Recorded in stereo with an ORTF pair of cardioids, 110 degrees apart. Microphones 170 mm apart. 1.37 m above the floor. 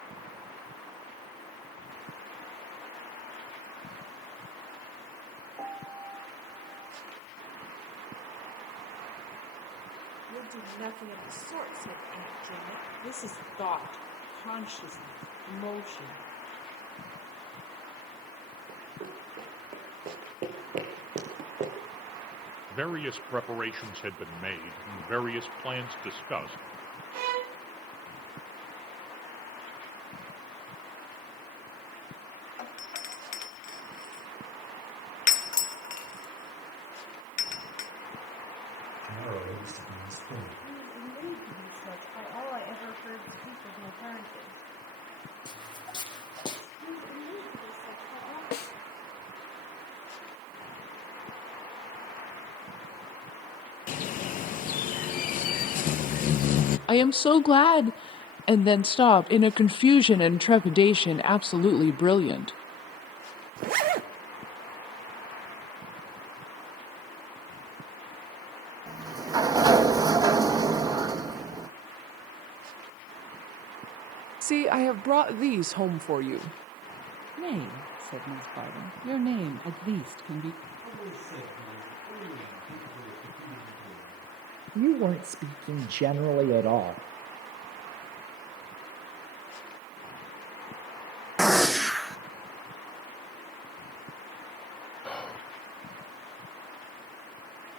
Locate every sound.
5.6 s a piano: 15° right, 5.5 m
10.3 s a woman speaking: 50° right, 4 m
13.0 s a woman speaking: 35° left, 4.5 m
18.7 s running footsteps: 50° right, 5 m
22.7 s a man speaking: 5° right, 1.1 m
27.1 s a violin: 70° right, 0.7 m
32.6 s a doorbell: 55° left, 1.7 m
39.0 s a man speaking: 45° right, 8 m
40.6 s a woman speaking: 10° left, 6 m
45.5 s footsteps: 25° left, 5 m
46.8 s a woman speaking: 35° left, 5 m
48.5 s a snare drum: 65° left, 1.0 m
53.9 s a bird: 55° left, 0.9 m
56.9 s a woman speaking: 30° left, 0.9 m
63.6 s a zipper: 60° right, 0.9 m
68.9 s a sliding door: 25° right, 1.3 m
74.4 s a woman speaking: 55° right, 0.5 m
77.4 s a woman speaking: 35° right, 1.2 m
80.6 s a man speaking: 40° right, 9.5 m
84.8 s a man speaking: 70° right, 1.1 m
91.4 s a gunshot: 5° right, 1.1 m
95.0 s whispering: 5° left, 0.6 m